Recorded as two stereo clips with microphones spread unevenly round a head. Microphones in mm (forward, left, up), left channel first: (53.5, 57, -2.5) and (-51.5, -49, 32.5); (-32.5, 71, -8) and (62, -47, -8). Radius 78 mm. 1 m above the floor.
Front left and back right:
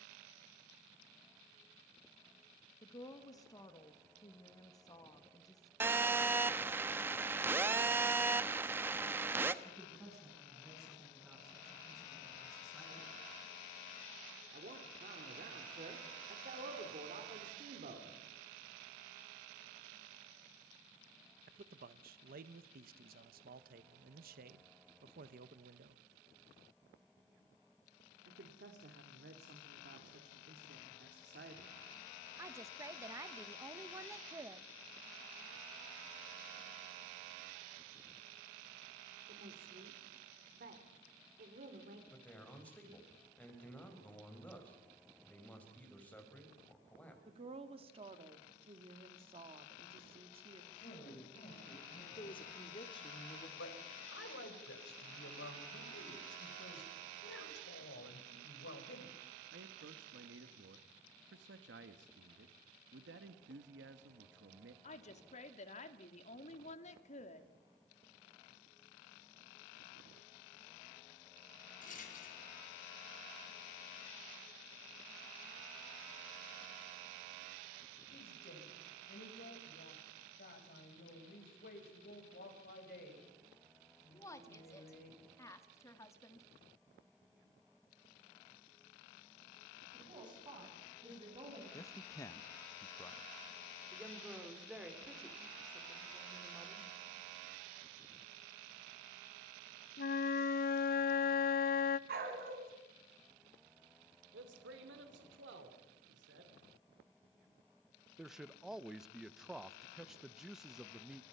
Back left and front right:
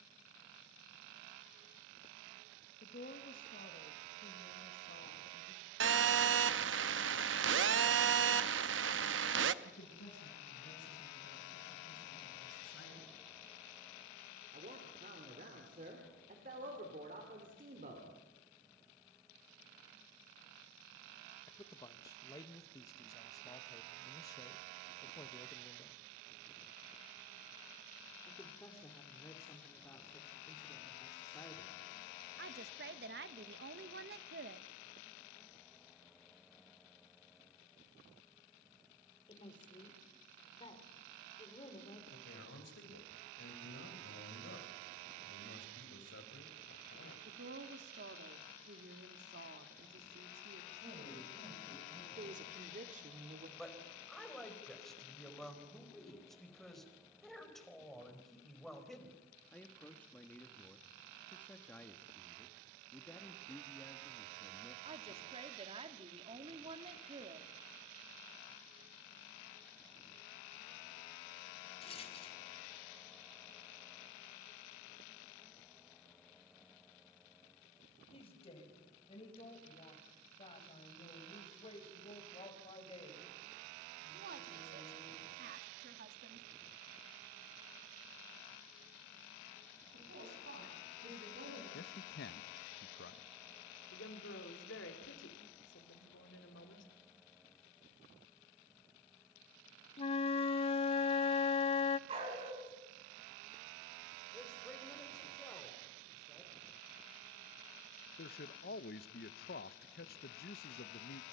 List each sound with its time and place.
2.8 s a woman speaking: 105° left, 1.8 m
5.8 s a phone buzzing: 60° right, 0.9 m
9.6 s a woman speaking: 140° left, 9 m
14.5 s a man speaking: 95° right, 3 m
21.5 s a man speaking: 165° right, 1.1 m
28.2 s a woman speaking: 155° right, 2.5 m
32.4 s a woman speaking: 60° right, 1.1 m
39.3 s a woman speaking: 170° right, 4 m
42.1 s a man speaking: 125° left, 4.5 m
47.3 s a woman speaking: 80° right, 1.7 m
50.7 s a man speaking: 5° right, 7 m
52.2 s a woman speaking: 15° right, 2.5 m
53.6 s a man speaking: 40° left, 4.5 m
59.5 s a man speaking: 150° right, 1.3 m
64.8 s a woman speaking: 5° left, 2 m
71.8 s a rattle: 75° left, 3 m
78.1 s a woman speaking: 75° left, 5.5 m
84.1 s a woman speaking: 25° right, 2 m
89.9 s a woman speaking: 75° right, 8 m
91.7 s a man speaking: 110° left, 0.7 m
93.9 s a woman speaking: 140° left, 3.5 m
100.0 s a flute: 75° left, 0.5 m
102.1 s a dog barking: 110° right, 3 m
104.3 s a man speaking: 145° right, 3.5 m
108.2 s a man speaking: 130° left, 0.8 m